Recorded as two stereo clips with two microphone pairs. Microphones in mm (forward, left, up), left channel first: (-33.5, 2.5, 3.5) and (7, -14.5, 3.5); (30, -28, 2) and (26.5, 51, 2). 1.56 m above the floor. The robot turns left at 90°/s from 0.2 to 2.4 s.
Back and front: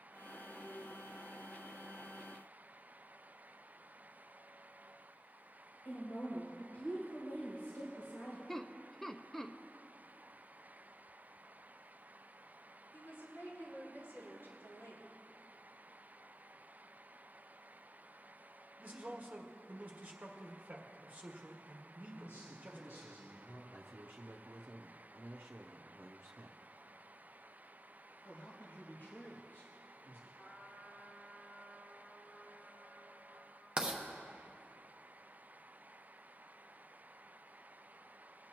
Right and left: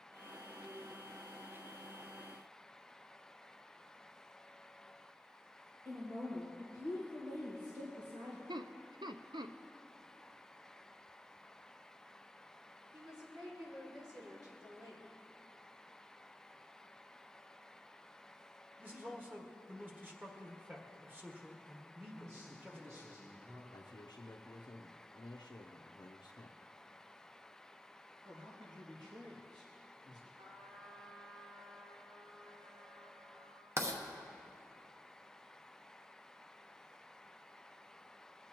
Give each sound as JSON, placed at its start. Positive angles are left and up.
{"t": 5.8, "sound": "a woman speaking", "azimuth_deg": 120, "distance_m": 2.0}
{"t": 8.5, "sound": "laughter", "azimuth_deg": 75, "distance_m": 0.5}
{"t": 12.9, "sound": "a woman speaking", "azimuth_deg": 130, "distance_m": 4.5}
{"t": 18.8, "sound": "a man speaking", "azimuth_deg": 25, "distance_m": 1.6}
{"t": 22.1, "sound": "a man speaking", "azimuth_deg": 145, "distance_m": 4.0}
{"t": 23.7, "sound": "a man speaking", "azimuth_deg": -65, "distance_m": 0.6}
{"t": 28.2, "sound": "a man speaking", "azimuth_deg": 120, "distance_m": 2.0}
{"t": 30.4, "sound": "a trumpet", "azimuth_deg": 75, "distance_m": 3.0}
{"t": 33.8, "sound": "writing", "azimuth_deg": 40, "distance_m": 1.1}